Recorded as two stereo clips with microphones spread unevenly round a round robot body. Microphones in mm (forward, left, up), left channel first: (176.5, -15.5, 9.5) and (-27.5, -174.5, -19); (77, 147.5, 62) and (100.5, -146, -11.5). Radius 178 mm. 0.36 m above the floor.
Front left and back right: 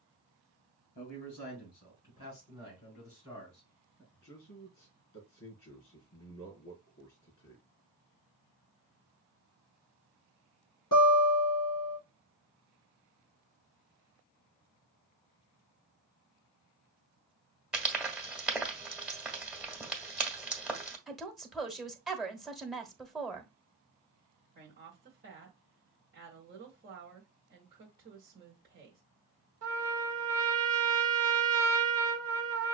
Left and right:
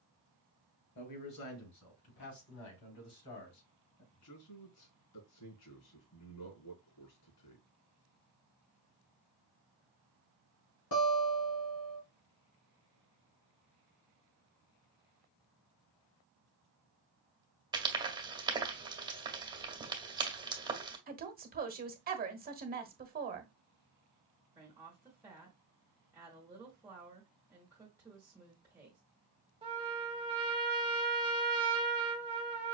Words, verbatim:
how he resigned himself to pass the night under the stars. Jesuits at Saint Joseph knew not what course to take. I don't suppose she was ever in such a mess before. Drain off the fat, add a little flour, and cook to a smooth paste.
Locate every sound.
0.9 s a man speaking: 80° left, 3 m; by 4.0 s 100° left, 4 m
4.1 s a man speaking: 90° left, 3.5 m
10.9 s a guitar: 85° left, 3.5 m
17.7 s frying: 70° right, 1.5 m
21.1 s a woman speaking: 60° right, 1.1 m
24.6 s a woman speaking: 140° right, 1.1 m
29.6 s a trumpet: 150° right, 0.8 m